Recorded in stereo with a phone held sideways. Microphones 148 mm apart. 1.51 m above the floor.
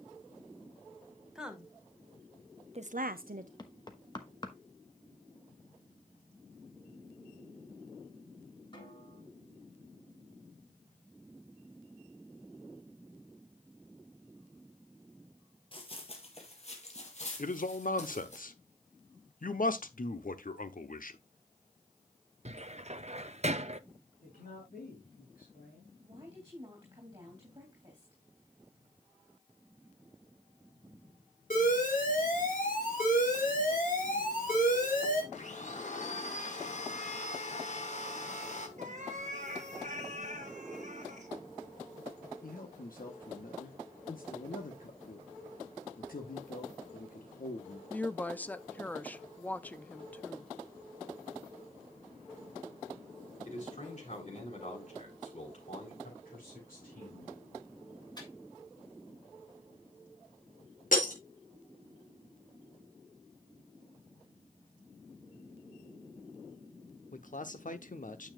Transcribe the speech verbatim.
Come. This last and it... It is all nonsense. You must do what your uncle wishes. It cannot be, he exclaimed. Why did she not come down to breakfast? He helped himself to another, and still another cupful, until he felt that he could hold him. Nearby sat Parrish, watching him too. It is strange how inanimate objects will twine. Chapter sixteen. We classify too much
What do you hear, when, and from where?
1.4 s a woman speaking: 5° right (ahead or behind), 1.9 m; by 3.5 s 55° right (ahead or behind), 0.7 m
3.6 s knocking: 30° left (ahead or behind), 1.0 m
8.7 s a snare drum: 35° left (ahead or behind), 7 m
15.7 s running footsteps: 40° left (ahead or behind), 1.8 m; by 18.4 s 50° left (ahead or behind), 3.5 m
17.4 s a man speaking: 65° left (ahead or behind), 0.9 m
22.4 s a cupboard door: 50° right (ahead or behind), 0.5 m
24.2 s a man speaking: 85° left, 4 m
26.0 s a woman speaking: 30° right (ahead or behind), 3 m
31.5 s an alarm: 65° left (ahead or behind), 3 m
35.3 s a blender: 55° left (ahead or behind), 1.4 m
38.8 s a cat meowing: 55° right (ahead or behind), 1.2 m
42.4 s a man speaking: 75° left (ahead or behind), 1.2 m
47.9 s a woman speaking: 10° left (ahead or behind), 0.6 m
53.5 s a man speaking: 55° left (ahead or behind), 3.5 m
56.0 s a man speaking: 75° left (ahead or behind), 4.5 m
58.2 s a microwave: 30° left (ahead or behind), 3 m
60.9 s breaking glass: 65° left (ahead or behind), 3.5 m
67.1 s a man speaking: 60° left (ahead or behind), 0.9 m